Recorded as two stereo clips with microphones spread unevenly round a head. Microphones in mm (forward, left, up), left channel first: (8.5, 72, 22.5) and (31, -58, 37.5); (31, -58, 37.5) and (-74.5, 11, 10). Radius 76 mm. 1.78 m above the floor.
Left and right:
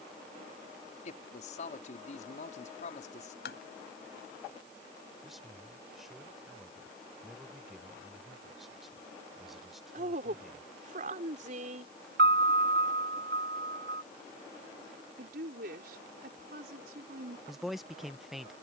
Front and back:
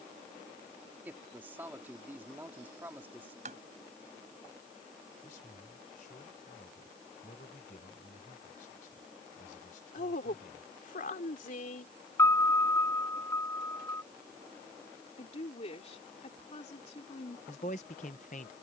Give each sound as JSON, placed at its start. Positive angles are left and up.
{"t": 1.1, "sound": "a man speaking", "azimuth_deg": 65}
{"t": 3.5, "sound": "tapping", "azimuth_deg": 95}
{"t": 5.2, "sound": "a man speaking", "azimuth_deg": 5}
{"t": 9.9, "sound": "a woman speaking", "azimuth_deg": -50}
{"t": 12.2, "sound": "a piano", "azimuth_deg": -95}
{"t": 15.2, "sound": "a woman speaking", "azimuth_deg": -70}
{"t": 17.5, "sound": "a man speaking", "azimuth_deg": 5}